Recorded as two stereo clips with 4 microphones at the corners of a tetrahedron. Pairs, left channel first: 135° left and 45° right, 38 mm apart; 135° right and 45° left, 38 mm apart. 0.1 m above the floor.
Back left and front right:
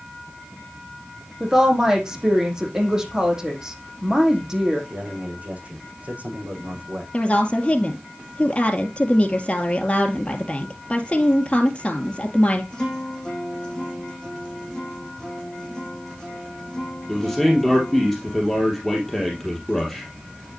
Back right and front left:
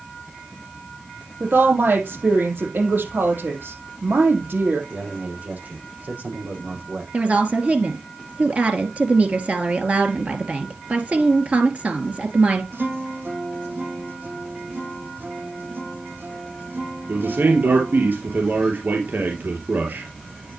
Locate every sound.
1.4 s a woman speaking: 30° left, 4 m
4.9 s a man speaking: 5° left, 5.5 m
7.1 s a woman speaking: 85° left, 2 m
12.7 s a guitar: 65° left, 5.5 m
17.1 s a man speaking: 55° left, 3 m